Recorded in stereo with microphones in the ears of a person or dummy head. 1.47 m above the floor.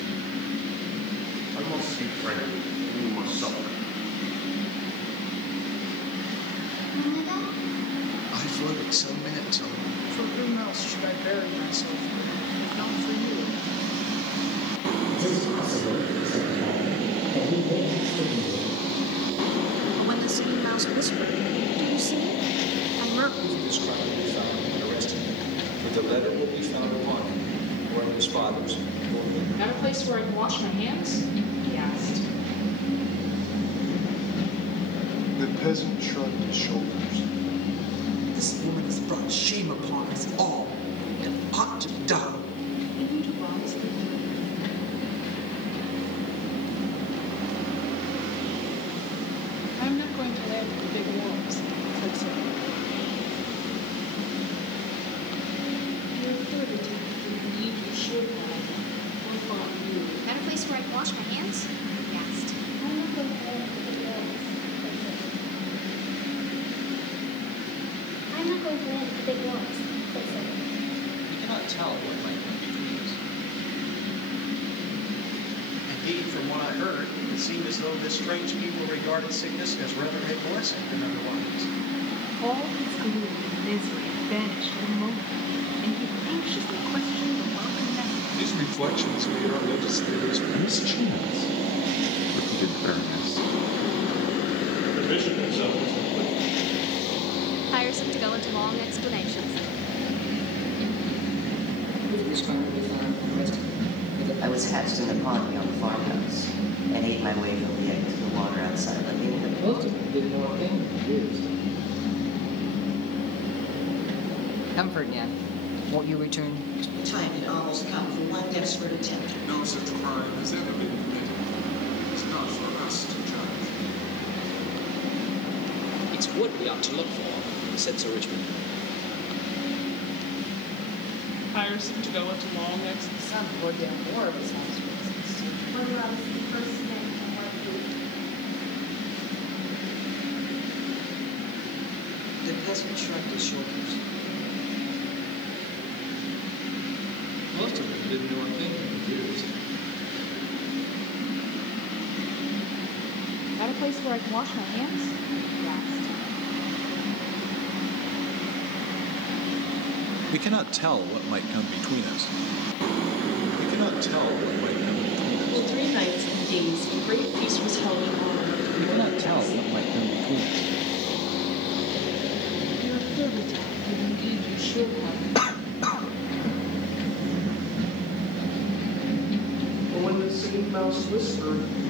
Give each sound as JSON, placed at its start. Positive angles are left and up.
{"t": 1.6, "sound": "a man speaking", "side_deg": -5, "distance_m": 5.0}
{"t": 6.9, "sound": "a woman speaking", "side_deg": 80, "distance_m": 4.0}
{"t": 8.3, "sound": "a man speaking", "side_deg": 75, "distance_m": 3.5}
{"t": 10.0, "sound": "a man speaking", "side_deg": 80, "distance_m": 2.5}
{"t": 15.1, "sound": "a man speaking", "side_deg": 15, "distance_m": 7.5}
{"t": 20.0, "sound": "a woman speaking", "side_deg": -75, "distance_m": 0.9}
{"t": 23.4, "sound": "a man speaking", "side_deg": -65, "distance_m": 5.0}
{"t": 29.6, "sound": "a woman speaking", "side_deg": 60, "distance_m": 2.0}
{"t": 35.4, "sound": "a man speaking", "side_deg": 15, "distance_m": 1.1}
{"t": 38.4, "sound": "a woman speaking", "side_deg": -65, "distance_m": 3.5}
{"t": 43.0, "sound": "a woman speaking", "side_deg": 85, "distance_m": 7.5}
{"t": 49.8, "sound": "a woman speaking", "side_deg": 15, "distance_m": 1.3}
{"t": 56.1, "sound": "a woman speaking", "side_deg": 40, "distance_m": 4.0}
{"t": 60.3, "sound": "a woman speaking", "side_deg": -50, "distance_m": 1.5}
{"t": 62.8, "sound": "a woman speaking", "side_deg": 20, "distance_m": 3.5}
{"t": 68.3, "sound": "a woman speaking", "side_deg": 15, "distance_m": 3.0}
{"t": 71.3, "sound": "a man speaking", "side_deg": 85, "distance_m": 4.0}
{"t": 75.9, "sound": "a man speaking", "side_deg": 70, "distance_m": 3.0}
{"t": 82.4, "sound": "a woman speaking", "side_deg": -5, "distance_m": 1.1}
{"t": 88.3, "sound": "a man speaking", "side_deg": 5, "distance_m": 3.0}
{"t": 90.5, "sound": "a man speaking", "side_deg": 65, "distance_m": 0.7}
{"t": 94.9, "sound": "a man speaking", "side_deg": 30, "distance_m": 6.0}
{"t": 97.7, "sound": "a woman speaking", "side_deg": 60, "distance_m": 0.6}
{"t": 102.1, "sound": "a man speaking", "side_deg": -35, "distance_m": 6.5}
{"t": 104.4, "sound": "a man speaking", "side_deg": -15, "distance_m": 3.0}
{"t": 109.6, "sound": "a man speaking", "side_deg": -25, "distance_m": 7.0}
{"t": 114.8, "sound": "a man speaking", "side_deg": 65, "distance_m": 0.7}
{"t": 117.0, "sound": "a man speaking", "side_deg": 65, "distance_m": 7.5}
{"t": 119.4, "sound": "a man speaking", "side_deg": 85, "distance_m": 4.5}
{"t": 126.1, "sound": "a man speaking", "side_deg": 40, "distance_m": 1.4}
{"t": 131.5, "sound": "a woman speaking", "side_deg": 30, "distance_m": 1.1}
{"t": 133.2, "sound": "a woman speaking", "side_deg": 45, "distance_m": 3.0}
{"t": 135.7, "sound": "a woman speaking", "side_deg": 45, "distance_m": 8.5}
{"t": 142.4, "sound": "a man speaking", "side_deg": 75, "distance_m": 3.0}
{"t": 147.5, "sound": "a man speaking", "side_deg": -60, "distance_m": 4.0}
{"t": 153.6, "sound": "a woman speaking", "side_deg": 35, "distance_m": 0.6}
{"t": 160.3, "sound": "a man speaking", "side_deg": -65, "distance_m": 0.5}
{"t": 163.6, "sound": "a man speaking", "side_deg": -80, "distance_m": 2.0}
{"t": 165.5, "sound": "a woman speaking", "side_deg": 85, "distance_m": 5.0}
{"t": 168.8, "sound": "a man speaking", "side_deg": -50, "distance_m": 0.6}
{"t": 172.8, "sound": "a woman speaking", "side_deg": 25, "distance_m": 1.8}
{"t": 175.3, "sound": "a cough", "side_deg": 30, "distance_m": 0.7}
{"t": 179.9, "sound": "a woman speaking", "side_deg": -5, "distance_m": 8.0}